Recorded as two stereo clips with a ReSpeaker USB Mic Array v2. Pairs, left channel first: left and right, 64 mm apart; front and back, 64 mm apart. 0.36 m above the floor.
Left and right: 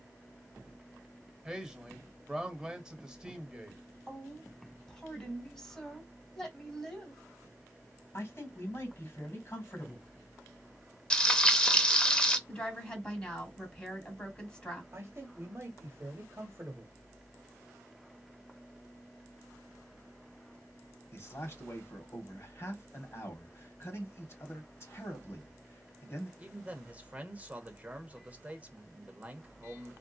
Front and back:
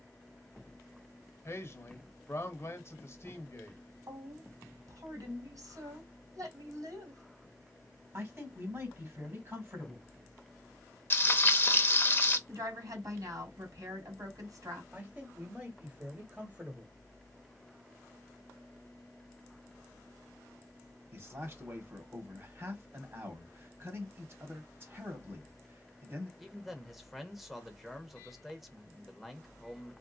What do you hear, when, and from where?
1.4 s a man speaking: 20° right, 1.2 m
4.1 s a woman speaking: 170° left, 2.5 m
8.1 s a man speaking: 135° left, 2.5 m
11.1 s frying: 20° left, 0.6 m
12.5 s a woman speaking: 165° left, 2.5 m
14.9 s a man speaking: 120° right, 1.4 m
21.1 s a man speaking: 130° left, 1.7 m
26.4 s a man speaking: 95° right, 0.9 m